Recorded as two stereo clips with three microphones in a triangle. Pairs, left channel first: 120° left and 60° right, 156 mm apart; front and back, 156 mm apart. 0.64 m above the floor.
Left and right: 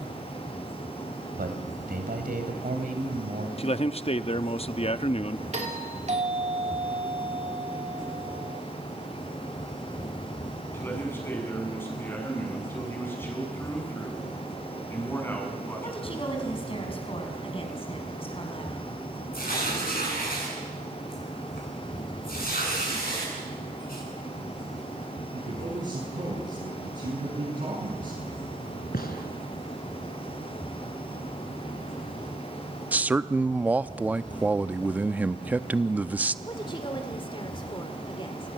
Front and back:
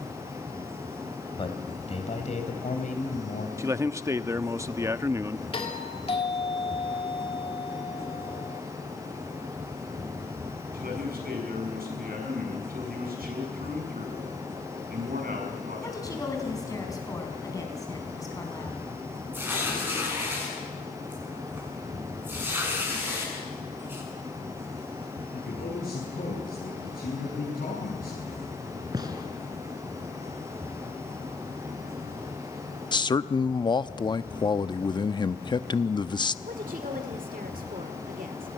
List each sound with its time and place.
1.3 s a man speaking: 55° right, 3.5 m; by 3.5 s 25° right, 4 m
3.6 s a man speaking: 120° left, 0.6 m
5.5 s a doorbell: 40° right, 2.5 m
10.7 s a man speaking: 165° right, 6 m
15.8 s a woman speaking: 65° left, 4.5 m
19.3 s tearing paper: 105° left, 8.5 m
25.3 s a man speaking: 25° right, 7.5 m
28.9 s a gunshot: 115° left, 2 m
32.9 s a man speaking: 10° left, 0.5 m
36.5 s a woman speaking: 175° left, 1.9 m